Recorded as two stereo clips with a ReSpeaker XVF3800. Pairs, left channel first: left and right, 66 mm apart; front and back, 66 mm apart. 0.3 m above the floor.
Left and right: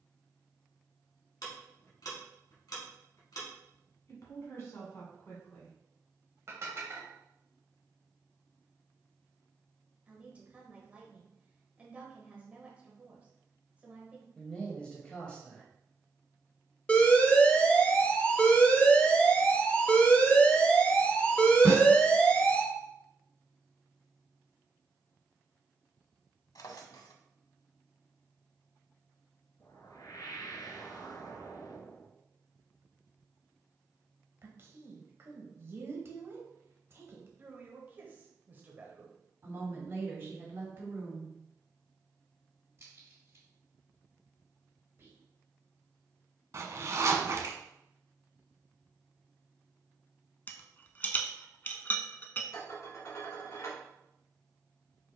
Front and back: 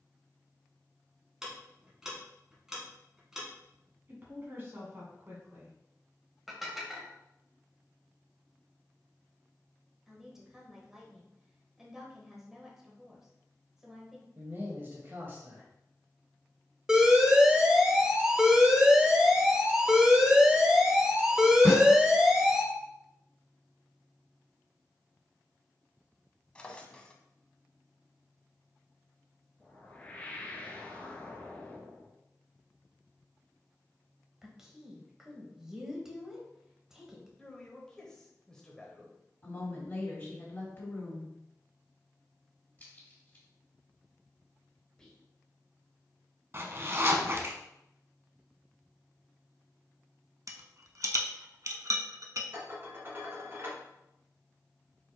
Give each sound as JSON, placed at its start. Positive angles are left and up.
{"t": 1.4, "sound": "ticking", "azimuth_deg": 100, "distance_m": 1.7}
{"t": 4.1, "sound": "a woman speaking", "azimuth_deg": 130, "distance_m": 2.0}
{"t": 6.5, "sound": "dishes clattering", "azimuth_deg": -90, "distance_m": 1.0}
{"t": 10.1, "sound": "a woman speaking", "azimuth_deg": -105, "distance_m": 1.2}
{"t": 14.3, "sound": "a man speaking", "azimuth_deg": 155, "distance_m": 1.7}
{"t": 16.9, "sound": "an alarm", "azimuth_deg": 115, "distance_m": 0.7}
{"t": 21.6, "sound": "a snare drum", "azimuth_deg": -45, "distance_m": 2.0}
{"t": 26.6, "sound": "a drawer", "azimuth_deg": 70, "distance_m": 0.6}
{"t": 29.6, "sound": "a whoosh", "azimuth_deg": 70, "distance_m": 0.8}
{"t": 34.4, "sound": "a woman speaking", "azimuth_deg": -100, "distance_m": 1.1}
{"t": 37.4, "sound": "a man speaking", "azimuth_deg": -65, "distance_m": 1.0}
{"t": 39.4, "sound": "a woman speaking", "azimuth_deg": -45, "distance_m": 2.0}
{"t": 42.8, "sound": "a crack", "azimuth_deg": -55, "distance_m": 2.5}
{"t": 45.0, "sound": "whispering", "azimuth_deg": -75, "distance_m": 1.5}
{"t": 46.5, "sound": "a zipper", "azimuth_deg": -130, "distance_m": 0.7}
{"t": 50.5, "sound": "a rattle", "azimuth_deg": 150, "distance_m": 0.5}
{"t": 52.5, "sound": "dishes clattering", "azimuth_deg": 130, "distance_m": 2.0}